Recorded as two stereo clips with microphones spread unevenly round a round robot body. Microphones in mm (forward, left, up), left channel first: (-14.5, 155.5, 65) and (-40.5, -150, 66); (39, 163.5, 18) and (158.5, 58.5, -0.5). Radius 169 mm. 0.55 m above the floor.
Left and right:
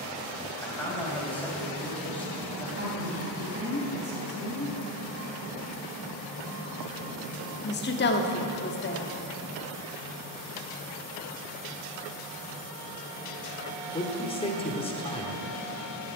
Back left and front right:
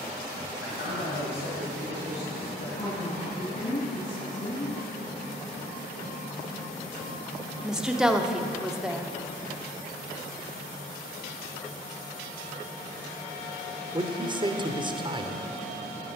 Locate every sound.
0.6 s a man speaking: 170° left, 3 m
2.8 s a woman speaking: 150° right, 3.5 m
7.6 s a woman speaking: 40° left, 1.1 m
13.9 s a man speaking: 15° left, 1.3 m